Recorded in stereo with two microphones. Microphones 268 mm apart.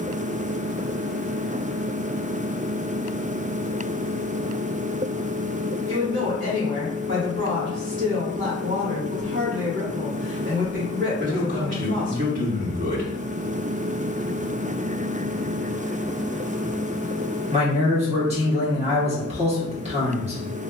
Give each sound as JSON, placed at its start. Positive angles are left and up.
{"t": 5.9, "sound": "a woman speaking", "side_deg": -40, "distance_m": 1.9}
{"t": 11.2, "sound": "a man speaking", "side_deg": -30, "distance_m": 1.2}
{"t": 17.5, "sound": "a man speaking", "side_deg": -20, "distance_m": 1.2}